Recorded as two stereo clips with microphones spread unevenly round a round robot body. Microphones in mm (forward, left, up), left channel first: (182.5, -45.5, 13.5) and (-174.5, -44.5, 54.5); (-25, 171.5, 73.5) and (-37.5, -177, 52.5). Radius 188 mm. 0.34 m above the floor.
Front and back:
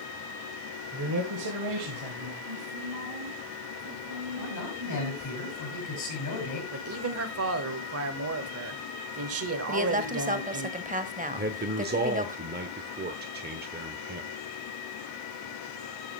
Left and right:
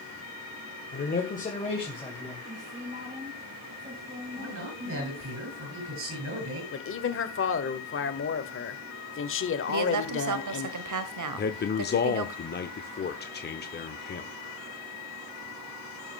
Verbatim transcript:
There are no considerations on here. Why not? And it appeared, for he could see no date. But even her father required more of her than she had but already done. He had left himself no second path now. It had been resolved no... the night before to change their encampment.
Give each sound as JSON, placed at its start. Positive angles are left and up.
{"t": 0.9, "sound": "a man speaking", "azimuth_deg": 140, "distance_m": 1.9}
{"t": 2.5, "sound": "a woman speaking", "azimuth_deg": -165, "distance_m": 3.5}
{"t": 4.4, "sound": "a man speaking", "azimuth_deg": -40, "distance_m": 8.5}
{"t": 6.7, "sound": "a man speaking", "azimuth_deg": 135, "distance_m": 1.7}
{"t": 9.7, "sound": "a woman speaking", "azimuth_deg": -110, "distance_m": 1.7}
{"t": 11.4, "sound": "a man speaking", "azimuth_deg": 130, "distance_m": 1.0}